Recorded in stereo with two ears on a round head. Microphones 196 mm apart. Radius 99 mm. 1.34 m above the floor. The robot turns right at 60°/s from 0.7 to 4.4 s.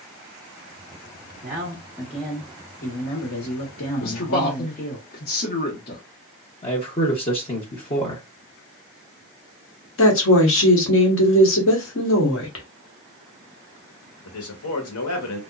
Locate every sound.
1.4 s a man speaking: 40° right, 0.9 m; by 5.0 s 135° left, 0.9 m
4.0 s a man speaking: 75° left (ahead or behind), 0.9 m; by 6.0 s 50° left (ahead or behind), 0.9 m
6.6 s a man speaking: 30° left (ahead or behind), 0.7 m
10.0 s a woman speaking: 60° left (ahead or behind), 1.0 m
14.2 s a man speaking: 75° left (ahead or behind), 1.0 m